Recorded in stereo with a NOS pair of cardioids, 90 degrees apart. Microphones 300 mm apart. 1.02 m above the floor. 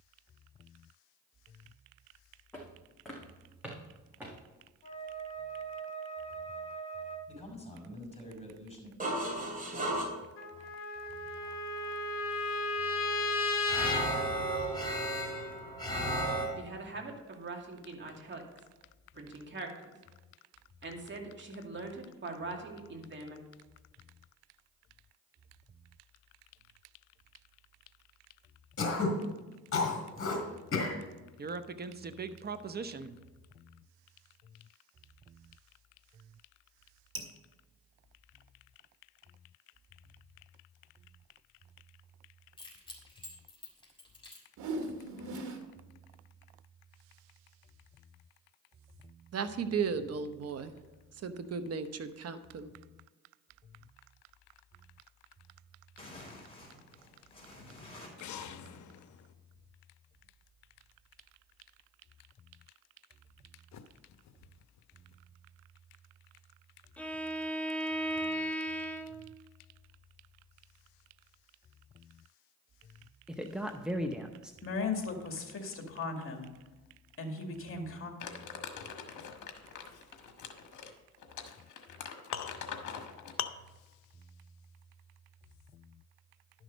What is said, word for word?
The Kommissar, the military revolutionary. He had a habit of writing in italics, printing characters, and said she had learnt it by writing in famine. You're up against a big proposition. That he did, old boy, said the good-natured captain. If it got very damp, Marian's look was fixed upon him, and he became confident.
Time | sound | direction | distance
2.5 | footsteps | 5° left | 4.5 m
4.8 | a flute | 25° left | 2.5 m
7.3 | a man speaking | 20° left | 5 m
9.0 | dishes clattering | 25° right | 3 m
10.4 | a trumpet | 40° left | 2.5 m
13.7 | an alarm | 10° left | 5.5 m
16.6 | a woman speaking | 35° right | 2.5 m
28.8 | throat clearing | 45° left | 3.5 m
31.4 | a woman speaking | 30° right | 0.8 m
37.1 | dripping | 20° right | 2 m
42.6 | keys jangling | 15° left | 3.5 m
44.6 | a whoosh | 70° right | 1.8 m
49.3 | a woman speaking | 50° right | 0.9 m
56.0 | tearing paper | 20° left | 4.5 m
58.2 | an explosion | 70° left | 0.8 m
63.7 | a bird | 60° left | 0.9 m
67.0 | a violin | 5° left | 1.2 m
73.3 | a man speaking | 5° right | 0.7 m
74.6 | a woman speaking | 45° left | 2 m
78.2 | crumpling | 65° left | 1.4 m
82.3 | a clink | 60° left | 0.7 m